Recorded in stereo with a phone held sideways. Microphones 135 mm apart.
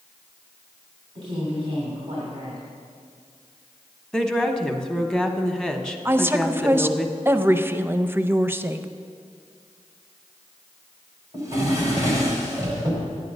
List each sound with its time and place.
1.1 s a woman speaking: 40° right (ahead or behind), 3 m
4.1 s a woman speaking: 5° left (ahead or behind), 0.9 m
6.0 s a woman speaking: 20° right (ahead or behind), 0.5 m
11.3 s a drawer: 25° right (ahead or behind), 2.5 m